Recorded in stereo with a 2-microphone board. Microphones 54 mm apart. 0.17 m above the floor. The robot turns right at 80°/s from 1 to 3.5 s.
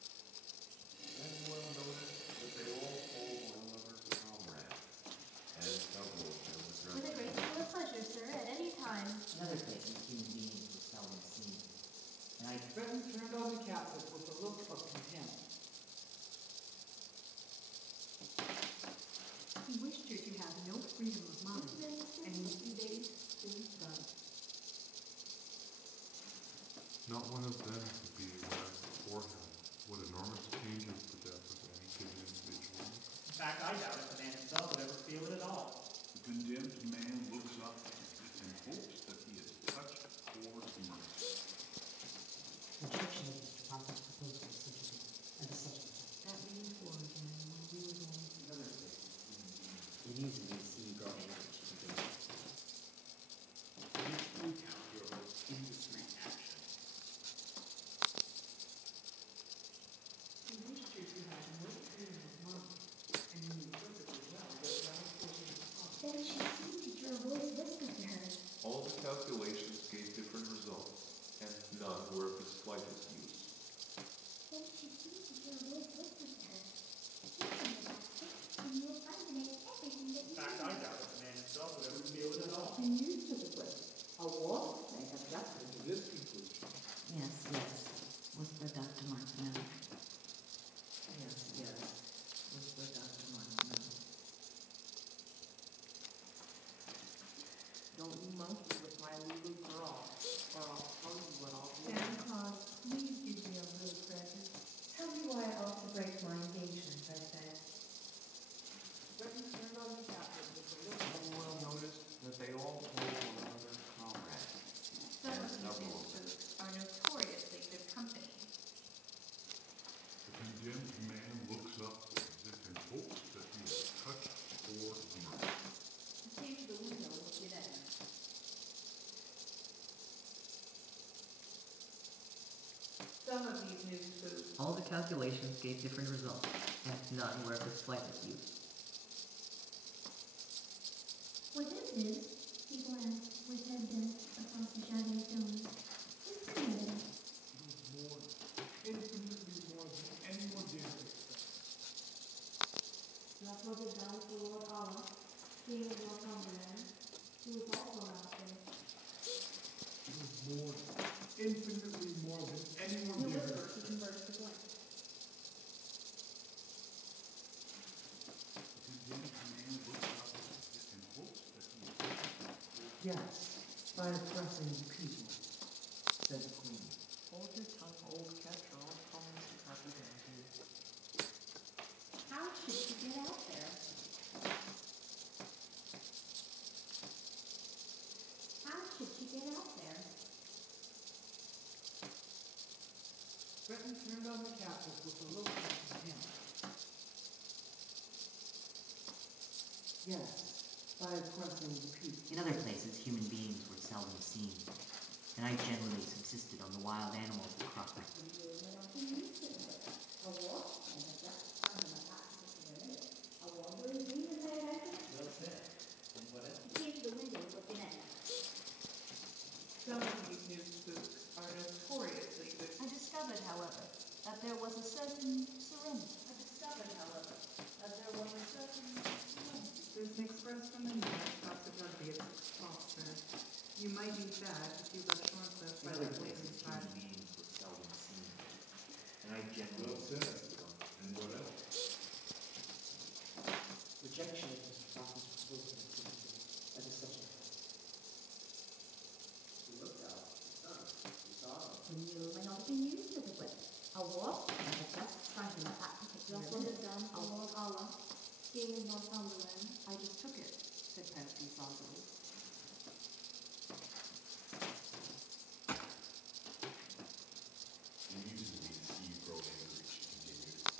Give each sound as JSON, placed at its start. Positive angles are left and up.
{"t": 1.1, "sound": "a man speaking", "azimuth_deg": 20, "distance_m": 4.0}
{"t": 6.9, "sound": "a woman speaking", "side_deg": 5, "distance_m": 1.5}
{"t": 9.3, "sound": "a man speaking", "side_deg": 75, "distance_m": 4.0}
{"t": 12.8, "sound": "a man speaking", "side_deg": -10, "distance_m": 3.5}
{"t": 19.7, "sound": "a woman speaking", "side_deg": 30, "distance_m": 1.5}
{"t": 21.5, "sound": "a woman speaking", "side_deg": 45, "distance_m": 1.8}
{"t": 27.1, "sound": "a man speaking", "side_deg": 25, "distance_m": 1.1}
{"t": 33.3, "sound": "a man speaking", "side_deg": 60, "distance_m": 3.0}
{"t": 36.1, "sound": "a man speaking", "side_deg": -20, "distance_m": 1.7}
{"t": 42.8, "sound": "a man speaking", "side_deg": 20, "distance_m": 1.6}
{"t": 46.2, "sound": "a woman speaking", "side_deg": 25, "distance_m": 1.3}
{"t": 48.4, "sound": "a man speaking", "side_deg": 50, "distance_m": 3.5}
{"t": 50.0, "sound": "a man speaking", "side_deg": -50, "distance_m": 1.8}
{"t": 54.0, "sound": "a man speaking", "side_deg": 60, "distance_m": 2.0}
{"t": 60.5, "sound": "a woman speaking", "side_deg": 35, "distance_m": 4.0}
{"t": 66.0, "sound": "a woman speaking", "side_deg": -5, "distance_m": 3.0}
{"t": 68.6, "sound": "a man speaking", "side_deg": 20, "distance_m": 2.5}
{"t": 74.5, "sound": "a woman speaking", "side_deg": 60, "distance_m": 3.5}
{"t": 80.2, "sound": "a man speaking", "side_deg": 15, "distance_m": 4.0}
{"t": 81.9, "sound": "a woman speaking", "side_deg": 35, "distance_m": 4.5}
{"t": 85.5, "sound": "a man speaking", "side_deg": -50, "distance_m": 2.5}
{"t": 87.1, "sound": "a woman speaking", "side_deg": -20, "distance_m": 1.4}
{"t": 91.1, "sound": "a woman speaking", "side_deg": -10, "distance_m": 3.5}
{"t": 97.9, "sound": "a woman speaking", "side_deg": -40, "distance_m": 1.5}
{"t": 101.9, "sound": "a woman speaking", "side_deg": 40, "distance_m": 2.0}
{"t": 104.9, "sound": "a woman speaking", "side_deg": 70, "distance_m": 3.0}
{"t": 109.2, "sound": "a man speaking", "side_deg": 40, "distance_m": 4.5}
{"t": 111.0, "sound": "a man speaking", "side_deg": 10, "distance_m": 1.5}
{"t": 115.2, "sound": "a woman speaking", "side_deg": 5, "distance_m": 1.6}
{"t": 120.3, "sound": "a man speaking", "side_deg": -35, "distance_m": 1.4}
{"t": 126.2, "sound": "a woman speaking", "side_deg": 0, "distance_m": 3.5}
{"t": 133.2, "sound": "a woman speaking", "side_deg": 75, "distance_m": 5.0}
{"t": 134.6, "sound": "a man speaking", "side_deg": -40, "distance_m": 1.7}
{"t": 141.5, "sound": "a woman speaking", "side_deg": -50, "distance_m": 3.0}
{"t": 147.5, "sound": "a man speaking", "side_deg": 10, "distance_m": 1.4}
{"t": 153.4, "sound": "a woman speaking", "side_deg": 55, "distance_m": 2.5}
{"t": 160.1, "sound": "a man speaking", "side_deg": 50, "distance_m": 1.5}
{"t": 163.2, "sound": "a woman speaking", "side_deg": -15, "distance_m": 4.0}
{"t": 168.8, "sound": "a man speaking", "side_deg": -20, "distance_m": 1.4}
{"t": 173.0, "sound": "a woman speaking", "side_deg": 40, "distance_m": 2.5}
{"t": 177.3, "sound": "a woman speaking", "side_deg": 20, "distance_m": 1.1}
{"t": 182.3, "sound": "a woman speaking", "side_deg": -15, "distance_m": 3.5}
{"t": 188.6, "sound": "a woman speaking", "side_deg": 15, "distance_m": 2.0}
{"t": 193.7, "sound": "a man speaking", "side_deg": -5, "distance_m": 2.5}
{"t": 200.0, "sound": "a woman speaking", "side_deg": -20, "distance_m": 3.5}
{"t": 202.3, "sound": "a man speaking", "side_deg": 20, "distance_m": 1.0}
{"t": 208.2, "sound": "a woman speaking", "side_deg": 65, "distance_m": 3.5}
{"t": 215.1, "sound": "a man speaking", "side_deg": 70, "distance_m": 3.5}
{"t": 216.6, "sound": "a woman speaking", "side_deg": -35, "distance_m": 2.0}
{"t": 219.8, "sound": "a woman speaking", "side_deg": -10, "distance_m": 3.5}
{"t": 222.8, "sound": "a woman speaking", "side_deg": 5, "distance_m": 1.2}
{"t": 226.2, "sound": "a woman speaking", "side_deg": -10, "distance_m": 3.5}
{"t": 229.9, "sound": "a woman speaking", "side_deg": 50, "distance_m": 1.9}
{"t": 235.8, "sound": "a man speaking", "side_deg": -10, "distance_m": 3.5}
{"t": 239.7, "sound": "a man speaking", "side_deg": 65, "distance_m": 3.0}
{"t": 244.0, "sound": "a man speaking", "side_deg": 30, "distance_m": 4.5}
{"t": 249.7, "sound": "a man speaking", "side_deg": 65, "distance_m": 3.5}
{"t": 251.9, "sound": "a woman speaking", "side_deg": -25, "distance_m": 1.2}
{"t": 256.3, "sound": "a woman speaking", "side_deg": 15, "distance_m": 2.5}
{"t": 259.9, "sound": "a woman speaking", "side_deg": 20, "distance_m": 1.0}
{"t": 265.7, "sound": "a gunshot", "side_deg": 45, "distance_m": 0.5}
{"t": 268.1, "sound": "a man speaking", "side_deg": -20, "distance_m": 3.5}